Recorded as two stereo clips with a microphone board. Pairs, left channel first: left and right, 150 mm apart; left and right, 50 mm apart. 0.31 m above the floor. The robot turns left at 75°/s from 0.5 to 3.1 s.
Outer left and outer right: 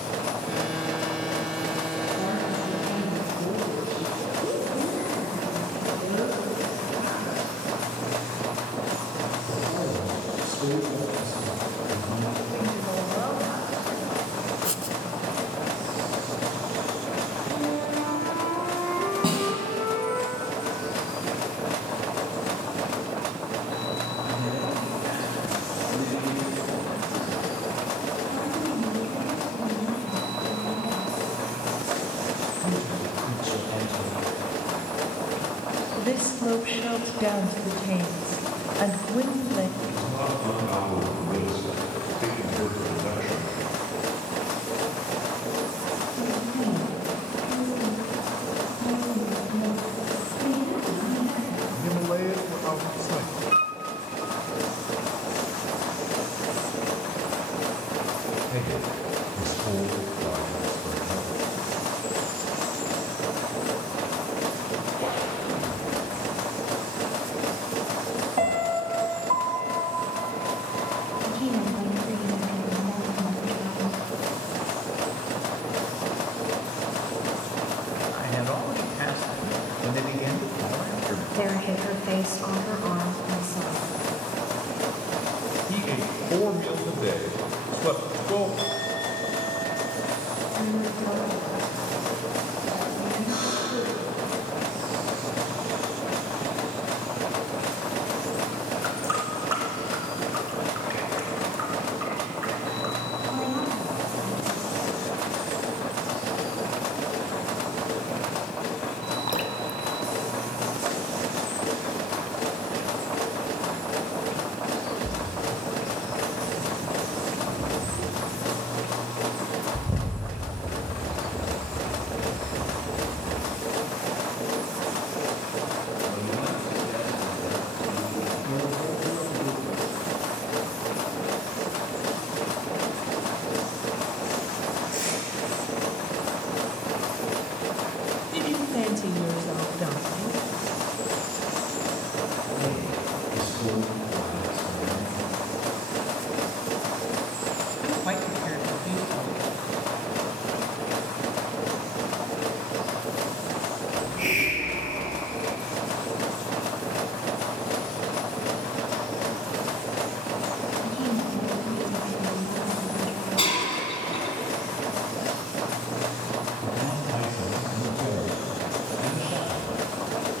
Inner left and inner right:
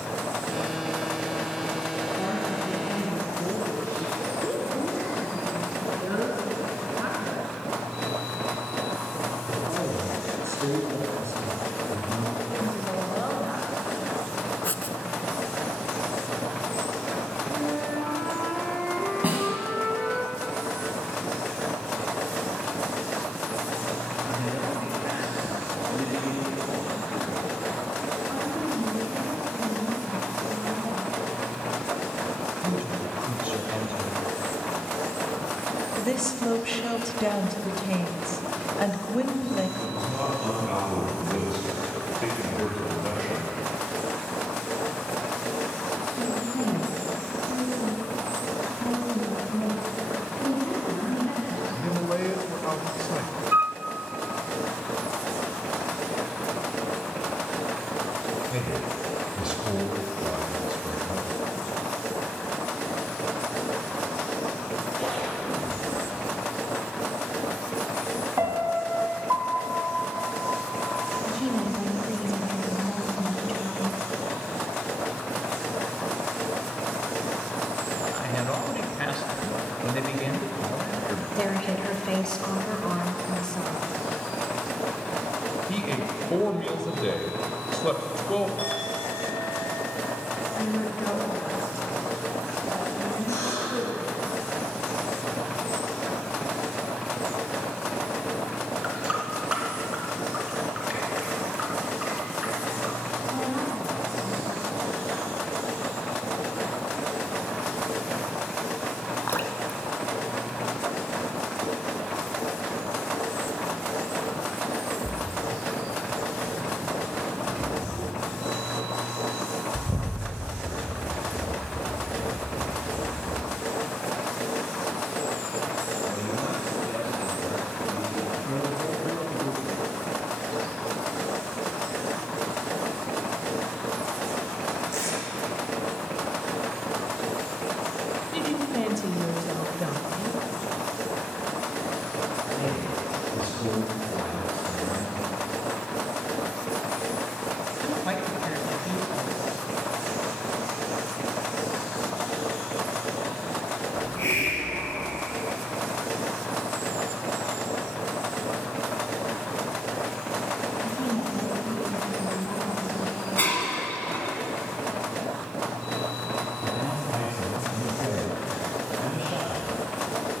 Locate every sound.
2.2 s a woman speaking: 150° left, 4.5 m; by 4.1 s 80° left, 4.5 m
4.2 s a woman speaking: 15° left (ahead or behind), 6 m
5.7 s a woman speaking: 55° right (ahead or behind), 4 m
9.5 s a man speaking: 70° right (ahead or behind), 3 m
12.5 s a woman speaking: 10° left (ahead or behind), 1.7 m
14.6 s writing: 45° left (ahead or behind), 0.6 m
17.5 s a flute: 30° left (ahead or behind), 3.5 m
19.2 s a snare drum: 35° right (ahead or behind), 2.5 m
24.2 s a man speaking: 30° right (ahead or behind), 5 m
28.3 s a woman speaking: 60° right (ahead or behind), 3.5 m
32.6 s a man speaking: 30° right (ahead or behind), 0.9 m
35.9 s a woman speaking: 10° left (ahead or behind), 1.0 m
39.8 s a man speaking: 5° left (ahead or behind), 5.5 m
46.1 s a woman speaking: 55° left (ahead or behind), 2.5 m
51.7 s a man speaking: 20° left (ahead or behind), 0.9 m
53.5 s a flute: 55° right (ahead or behind), 0.7 m
58.5 s a man speaking: 20° right (ahead or behind), 1.1 m
65.0 s a whoosh: 10° left (ahead or behind), 3 m
68.4 s a piano: 60° right (ahead or behind), 1.5 m
71.3 s a woman speaking: 10° right (ahead or behind), 1.8 m
78.1 s a man speaking: 20° left (ahead or behind), 1.0 m
81.3 s a woman speaking: 15° left (ahead or behind), 1.2 m
85.7 s a man speaking: 15° left (ahead or behind), 1.0 m
88.6 s a clink: 35° left (ahead or behind), 5.5 m
90.5 s a woman speaking: 60° left (ahead or behind), 4 m
93.3 s a buzzer: 75° left (ahead or behind), 5 m
98.8 s a running tap: 20° right (ahead or behind), 2 m
103.3 s a woman speaking: 10° right (ahead or behind), 2.5 m
109.3 s dripping: 55° left (ahead or behind), 0.8 m
115.0 s a splash: 60° right (ahead or behind), 0.8 m
119.7 s an explosion: 10° right (ahead or behind), 1.1 m
126.1 s a man speaking: 15° left (ahead or behind), 4.5 m
128.4 s a man speaking: 25° left (ahead or behind), 2 m
134.9 s tape being pulled: 65° left (ahead or behind), 3.5 m
138.3 s a woman speaking: centre (ahead or behind), 0.9 m
142.6 s a man speaking: 35° left (ahead or behind), 5 m
147.8 s a woman speaking: 5° left (ahead or behind), 1.5 m
154.0 s a hiss: 55° left (ahead or behind), 4.5 m
160.8 s a woman speaking: 55° left (ahead or behind), 3 m
163.4 s breaking glass: 40° left (ahead or behind), 1.9 m
166.6 s a man speaking: 25° right (ahead or behind), 1.9 m